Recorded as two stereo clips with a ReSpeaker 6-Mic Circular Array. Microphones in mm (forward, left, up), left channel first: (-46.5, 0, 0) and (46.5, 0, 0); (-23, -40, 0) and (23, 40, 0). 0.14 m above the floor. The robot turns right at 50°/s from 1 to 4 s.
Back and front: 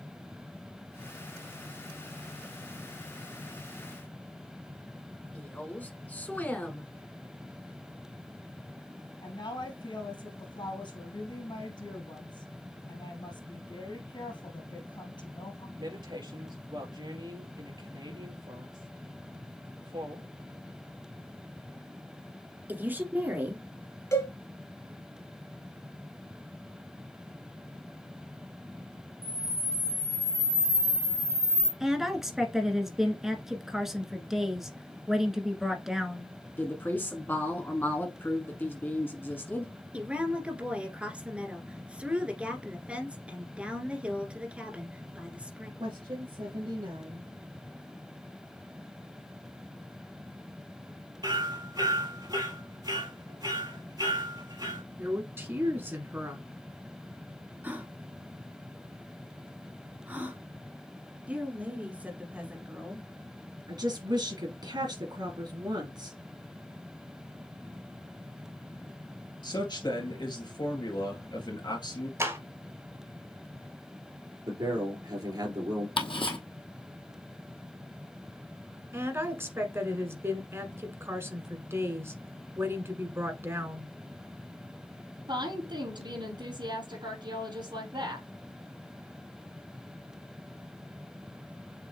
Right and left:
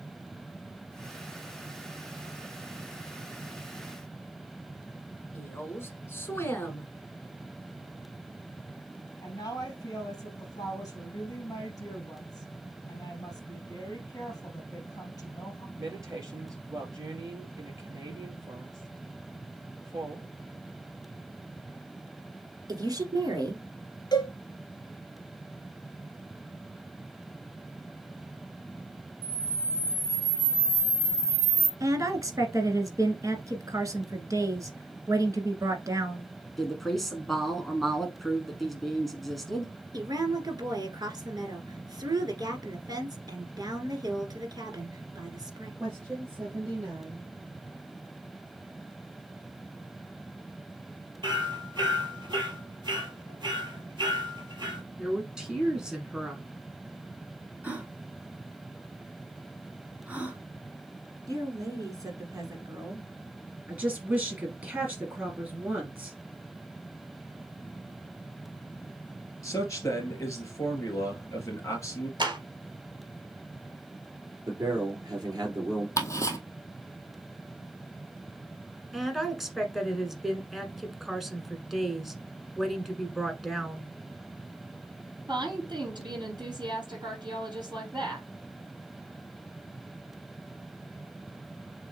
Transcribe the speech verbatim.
Eels swim. And now I feel as if the flowers were really my dear ones, and I must be very careful that they come to no harm. Meditations while journeying in a Canadian forest. Four. If you should marry, and I expect that it has been at Kit Carson for days, waiting to be brought down. Did the priests of Baal or Moloch prove that these beings existed? He ran like a boy across the meadow, through the gap in the fence, and down the hill to the cabin by the spring. Question seventy-nine. There were tears in her eyes. Dear lady, said the peasant girl, I just wish you could catch the croppers once. Such, then, is the formula of an absolute. The barrel, having had the will. And I expect that it has been at Kit Carson for days, waiting to be brought down. Fine thing to be an enthusiastic archaeologist like that.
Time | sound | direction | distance
5.3 | a woman speaking | 135° right | 1.1 m
9.2 | a woman speaking | 165° right | 3 m
15.8 | a woman speaking | 15° left | 3 m
22.7 | a woman speaking | 60° left | 1.9 m
24.1 | a cowbell | 135° right | 1.4 m
29.2 | a camera shutter | 80° left | 1.4 m
31.8 | a woman speaking | 85° left | 1.5 m
36.6 | a woman speaking | 155° left | 1.2 m
39.9 | a woman speaking | 75° left | 1.8 m
45.8 | a woman speaking | 10° left | 2.5 m
51.2 | hammering | 35° left | 2.5 m
55.0 | a woman speaking | 10° right | 1.1 m
57.6 | a gasp | 25° left | 1.5 m
61.3 | a woman speaking | 65° left | 2.0 m
63.7 | a woman speaking | 5° right | 2.5 m
69.4 | a man speaking | 170° right | 2.5 m
72.2 | a clap | 50° left | 2.5 m
74.5 | a man speaking | 25° left | 3 m
76.0 | ticking | 175° right | 1.1 m
78.9 | a woman speaking | 25° right | 1.3 m
85.3 | a woman speaking | 30° left | 4.5 m